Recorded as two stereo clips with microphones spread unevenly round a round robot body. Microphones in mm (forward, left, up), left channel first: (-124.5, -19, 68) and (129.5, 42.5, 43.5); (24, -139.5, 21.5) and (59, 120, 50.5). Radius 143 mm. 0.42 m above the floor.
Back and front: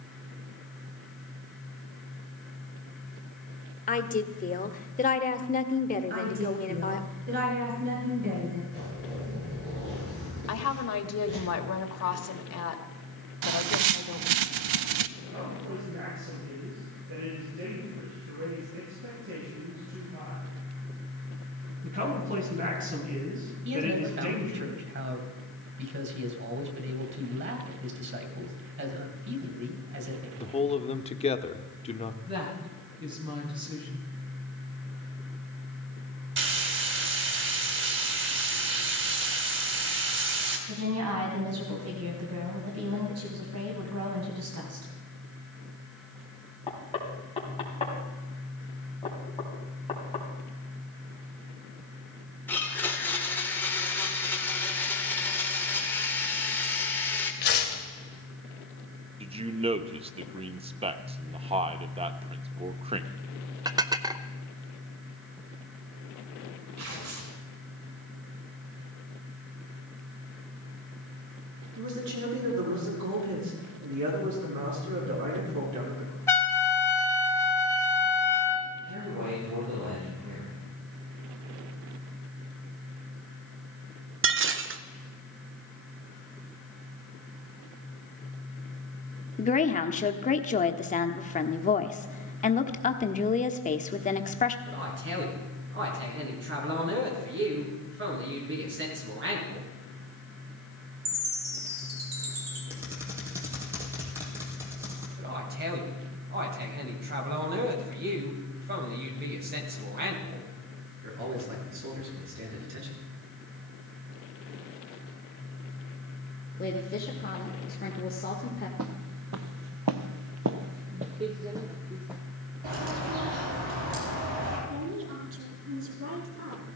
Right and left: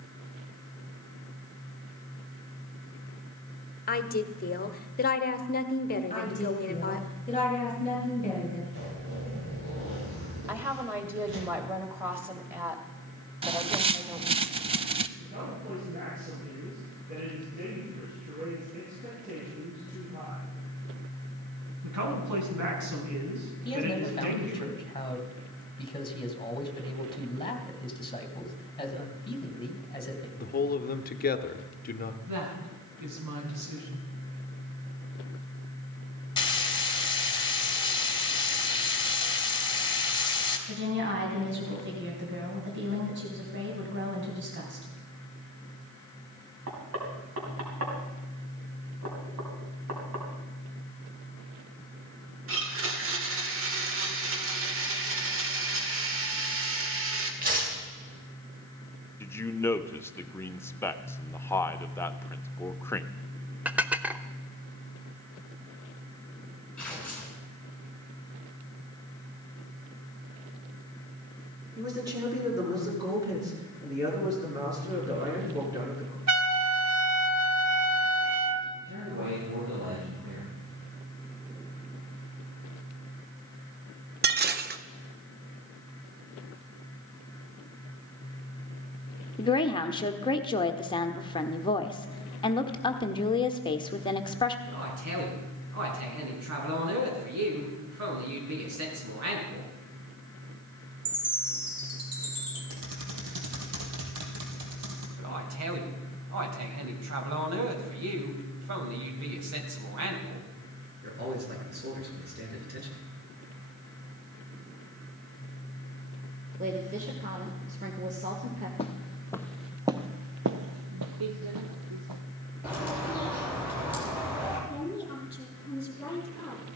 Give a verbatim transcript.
I did feel that I'd asked nothing better than I to go in and buy. That I'd asked nothing better than. I have an idea you might run across him at, but I guess I don't. Some pleasant axle is that it is dangerous to raise expectations too high. The commonplace maxim is he has never found the church, however, because he has always been able to laugh at his disciples as unfeelingly as if they. The whole of them together do not. That is my decision. Virginia eyed the miserable figure of the girl with a feeling that she was afraid would grow into disgust. Did you notice the green specks in the hide of that principal crane? He was the champion of the List of Gold Pits, and the other was the master of the Iron Folk down at the... Turn away toward the left here. The greyhound showed great joy at the sound of a friendly voice, and looked up in Julia's face with an expression. But I tell you, I'd take any trouble on earth for you, if only you'd be a sensible animal. But I tell you, I'd take any trouble on earth for you, if only you'd be a sensible animal. You're always like the soldiers when they stand at attention. Lay the fish upon it and sprinkle with salt and pepper. Any object comes right up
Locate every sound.
3.9 s a woman speaking: 115° right, 1.1 m
6.1 s a woman speaking: 30° right, 3.5 m
8.7 s a zipper: 60° left, 10 m
10.5 s a woman speaking: 170° left, 1.8 m
13.4 s a bird: 15° left, 0.5 m
15.2 s a man speaking: 25° left, 9 m
21.8 s a man speaking: 75° left, 5 m
23.6 s a man speaking: 30° right, 3 m
30.4 s a man speaking: 105° right, 0.9 m
32.3 s a woman speaking: 85° left, 5 m
36.4 s frying: 25° right, 2 m
40.7 s a woman speaking: 35° left, 3 m
46.7 s knocking: 125° left, 4 m
52.5 s a blender: 110° left, 1.9 m
57.4 s tearing paper: 145° left, 3 m
59.2 s a man speaking: 30° right, 0.9 m
63.6 s dishes clattering: 10° right, 0.7 m
66.8 s tearing paper: 15° right, 5 m
71.8 s a man speaking: 5° left, 8 m
76.3 s a trumpet: 110° left, 1.7 m
78.8 s a man speaking: 40° left, 7.5 m
84.2 s dishes clattering: 30° left, 0.9 m
89.4 s a woman speaking: 130° right, 1.2 m
94.7 s a man speaking: 60° left, 5.5 m
101.0 s a chime: 35° left, 4.5 m
102.7 s typing on a keyboard: 95° left, 3 m
105.2 s a man speaking: 60° left, 3 m
111.0 s a man speaking: 30° left, 6.5 m
116.6 s a woman speaking: 145° left, 1.6 m
118.8 s footsteps: 30° right, 1.1 m; by 122.2 s 100° left, 1.5 m
122.6 s a bird: straight ahead, 6.5 m
124.7 s a woman speaking: 20° right, 7.5 m